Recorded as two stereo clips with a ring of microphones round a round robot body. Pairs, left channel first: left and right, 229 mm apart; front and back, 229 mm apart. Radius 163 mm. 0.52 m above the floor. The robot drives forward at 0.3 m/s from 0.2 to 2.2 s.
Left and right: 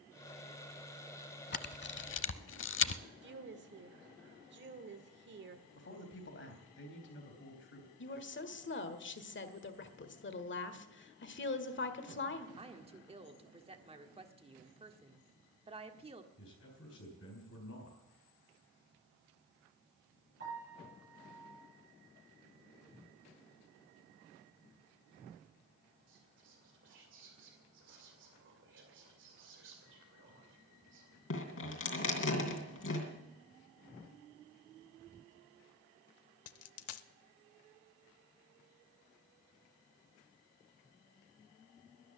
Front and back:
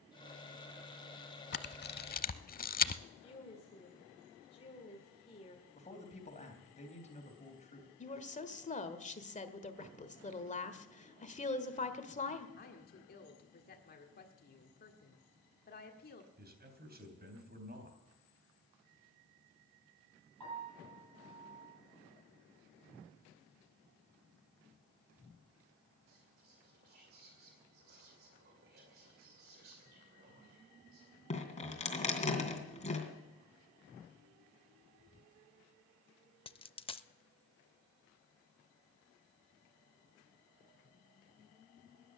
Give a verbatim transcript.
Before the people act, they need to know the whole truth. You are so slow, she said with a reckless little laugh. I feel as if I could fly. I am too ill to present my request to you in person, but I appealed. His efforts have been for naught.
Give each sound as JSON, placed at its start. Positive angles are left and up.
{"t": 1.5, "sound": "a camera shutter", "azimuth_deg": 45, "distance_m": 0.9}
{"t": 3.2, "sound": "a woman speaking", "azimuth_deg": -65, "distance_m": 1.5}
{"t": 5.8, "sound": "a man speaking", "azimuth_deg": 60, "distance_m": 3.0}
{"t": 8.0, "sound": "a woman speaking", "azimuth_deg": 55, "distance_m": 1.6}
{"t": 12.6, "sound": "a woman speaking", "azimuth_deg": -35, "distance_m": 1.5}
{"t": 16.4, "sound": "a man speaking", "azimuth_deg": 135, "distance_m": 3.5}
{"t": 20.4, "sound": "a piano", "azimuth_deg": -150, "distance_m": 9.0}
{"t": 26.1, "sound": "whispering", "azimuth_deg": -130, "distance_m": 2.5}
{"t": 31.3, "sound": "dripping", "azimuth_deg": 60, "distance_m": 2.5}
{"t": 36.5, "sound": "a dropped coin", "azimuth_deg": 70, "distance_m": 0.6}